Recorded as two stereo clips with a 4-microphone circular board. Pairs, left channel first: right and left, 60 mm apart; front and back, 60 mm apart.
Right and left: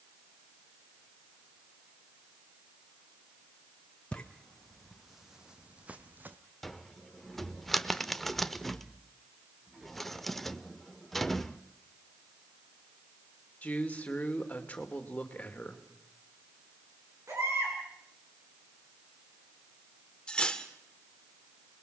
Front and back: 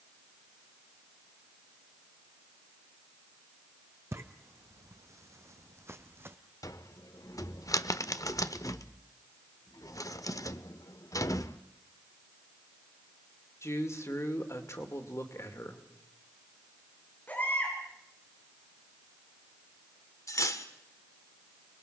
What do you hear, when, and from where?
4.1 s footsteps: 155° right, 1.6 m; by 6.4 s 140° left, 1.4 m
6.6 s a cupboard door: straight ahead, 0.8 m
13.6 s a man speaking: 25° right, 2.5 m
17.3 s a baby crying: 55° left, 7 m
20.3 s cutlery clinking: 15° right, 1.3 m